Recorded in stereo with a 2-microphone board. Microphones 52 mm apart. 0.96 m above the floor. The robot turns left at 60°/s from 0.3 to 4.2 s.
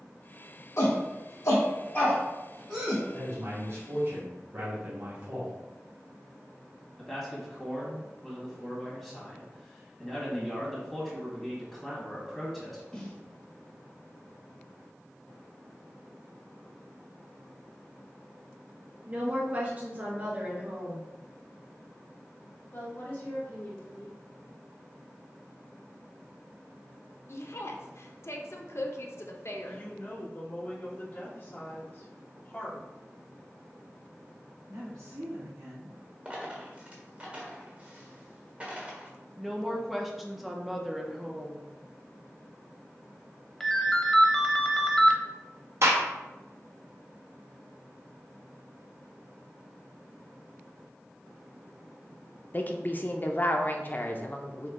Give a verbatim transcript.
That is my misfortune rather than my fault. A basket of corn was on the floor by her side, and out in the yard the poultry were beginning to clamor a protest. No more questions on mother and home. Well, what is your opinion, Lily? Yes, take some cookies to the fair. You know the mowing of the death side's hard. Never seen her again. No more questions on mother and home. They can be seen devouring cherries among the woods.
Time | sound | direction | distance
0.8 | a shout | 75° left (ahead or behind) | 2 m
3.1 | a man speaking | 55° right | 1.8 m
7.0 | a man speaking | 5° left (ahead or behind) | 1.6 m
12.9 | a snare drum | 15° left (ahead or behind) | 1.1 m
19.1 | a woman speaking | 30° right (ahead or behind) | 1.4 m
22.7 | a woman speaking | 40° left (ahead or behind) | 1.8 m
27.3 | a woman speaking | 55° left (ahead or behind) | 0.6 m
29.6 | a woman speaking | 30° left (ahead or behind) | 1.7 m
34.7 | a woman speaking | 75° right (ahead or behind) | 2 m
36.2 | a dropped coin | 25° right (ahead or behind) | 1.2 m
39.4 | a woman speaking | 5° right (ahead or behind) | 0.7 m
43.6 | a ringtone | 10° left (ahead or behind) | 0.6 m
45.8 | a gunshot | 65° right (ahead or behind) | 0.8 m
52.5 | a woman speaking | 35° left (ahead or behind) | 0.5 m